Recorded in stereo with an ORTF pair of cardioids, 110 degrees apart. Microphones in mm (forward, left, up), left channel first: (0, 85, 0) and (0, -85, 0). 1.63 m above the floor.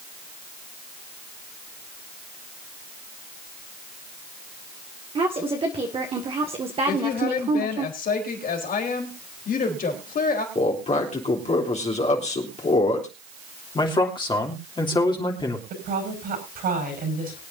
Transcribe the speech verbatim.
Perhaps it was a good paper, and perhaps it was bad enough to make home. If you hadn't been as psychic as I am, you'd have jumped clear out. For practical purposes of support. My frock's on, and so is my pinwheel. But probably pride and this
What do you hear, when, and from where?
5.2 s a woman speaking: 35° right, 2 m
6.9 s a woman speaking: 55° left, 4 m
10.6 s a man speaking: 40° left, 3.5 m
13.8 s a man speaking: 30° left, 3 m
15.7 s a woman speaking: 60° right, 6 m